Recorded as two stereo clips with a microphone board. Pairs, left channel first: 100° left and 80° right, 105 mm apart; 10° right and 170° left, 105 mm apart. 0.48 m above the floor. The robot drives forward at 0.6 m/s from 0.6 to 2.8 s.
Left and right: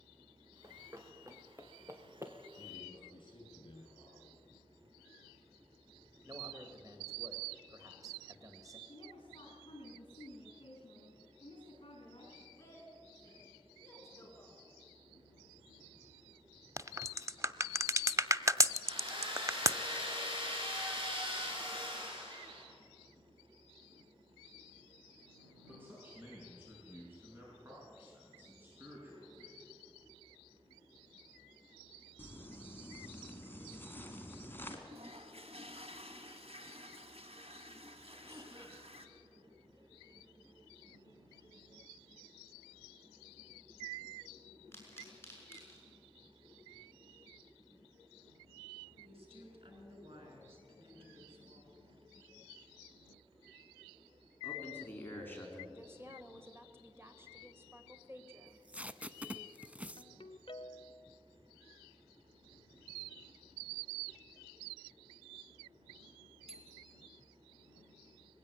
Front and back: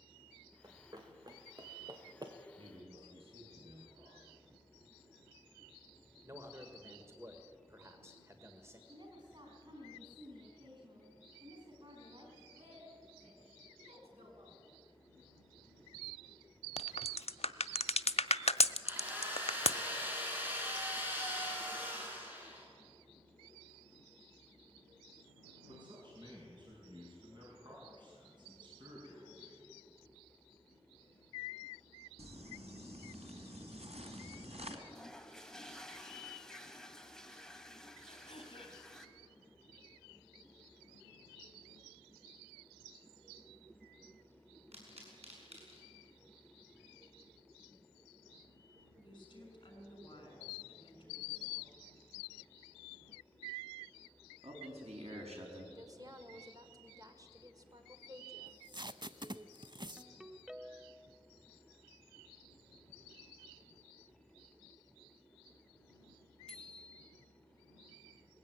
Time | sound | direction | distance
0.6 | running footsteps | 140° right | 3 m
2.6 | a man speaking | 140° left | 7.5 m
6.2 | a man speaking | 130° right | 1.8 m
8.9 | a woman speaking | 135° left | 4 m
12.5 | a woman speaking | 165° left | 6 m
16.8 | a crack | 15° right | 0.6 m
18.8 | a drill | 120° right | 5.5 m
25.7 | a man speaking | 150° right | 5.5 m
32.2 | crumpling | 170° left | 2 m
34.9 | a toilet flushing | 95° right | 1.5 m
38.1 | throat clearing | 35° right | 3 m
44.7 | a pop | 165° left | 6 m
49.0 | a woman speaking | 50° right | 6 m
54.4 | a man speaking | 170° left | 5 m
55.8 | a woman speaking | 140° right | 2.0 m
58.5 | tape being pulled | 155° right | 0.5 m
60.0 | a ringtone | 90° left | 0.7 m
66.5 | a bicycle bell | 95° right | 3.5 m